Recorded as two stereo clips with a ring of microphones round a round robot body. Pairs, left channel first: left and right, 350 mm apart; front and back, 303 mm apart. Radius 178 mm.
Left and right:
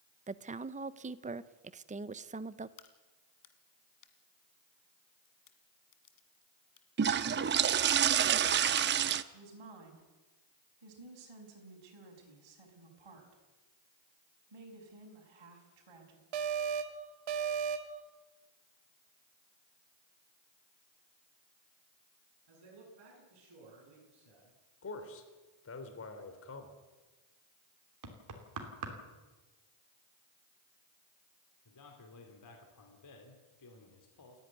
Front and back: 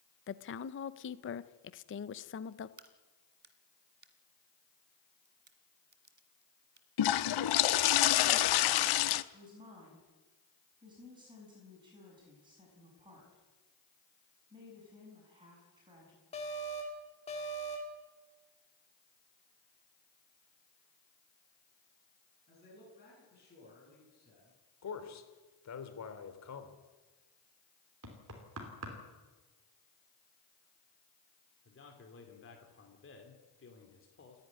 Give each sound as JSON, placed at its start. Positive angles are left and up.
{"t": 0.3, "sound": "a woman speaking", "azimuth_deg": -30, "distance_m": 0.7}
{"t": 2.8, "sound": "a crack", "azimuth_deg": 125, "distance_m": 1.6}
{"t": 7.0, "sound": "a toilet flushing", "azimuth_deg": -30, "distance_m": 0.6}
{"t": 9.3, "sound": "a woman speaking", "azimuth_deg": -100, "distance_m": 5.5}
{"t": 16.3, "sound": "an alarm", "azimuth_deg": -75, "distance_m": 2.0}
{"t": 22.5, "sound": "a man speaking", "azimuth_deg": -65, "distance_m": 9.5}
{"t": 24.8, "sound": "a man speaking", "azimuth_deg": 35, "distance_m": 3.0}
{"t": 28.0, "sound": "knocking", "azimuth_deg": -130, "distance_m": 3.0}
{"t": 31.6, "sound": "a man speaking", "azimuth_deg": 50, "distance_m": 3.0}